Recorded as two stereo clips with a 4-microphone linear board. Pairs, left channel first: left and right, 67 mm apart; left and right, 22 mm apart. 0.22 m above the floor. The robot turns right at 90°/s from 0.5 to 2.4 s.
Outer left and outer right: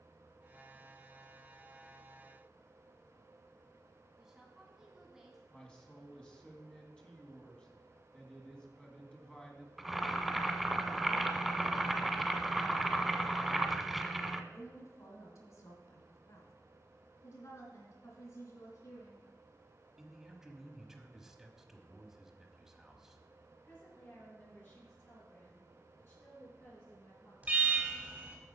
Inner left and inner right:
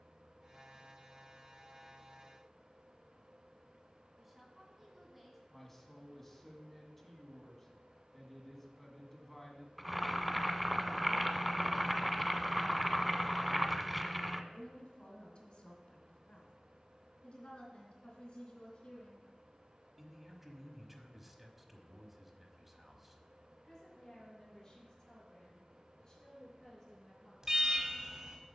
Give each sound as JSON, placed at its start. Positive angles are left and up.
{"t": 4.2, "sound": "a woman speaking", "side_deg": -5, "distance_m": 2.0}
{"t": 5.5, "sound": "a woman speaking", "side_deg": 15, "distance_m": 1.6}
{"t": 9.8, "sound": "boiling", "side_deg": 0, "distance_m": 0.6}
{"t": 14.5, "sound": "a woman speaking", "side_deg": 55, "distance_m": 2.0}
{"t": 17.2, "sound": "a woman speaking", "side_deg": 55, "distance_m": 2.0}
{"t": 20.0, "sound": "a man speaking", "side_deg": -5, "distance_m": 1.0}
{"t": 23.7, "sound": "a woman speaking", "side_deg": 35, "distance_m": 4.0}
{"t": 27.4, "sound": "an alarm", "side_deg": -20, "distance_m": 1.7}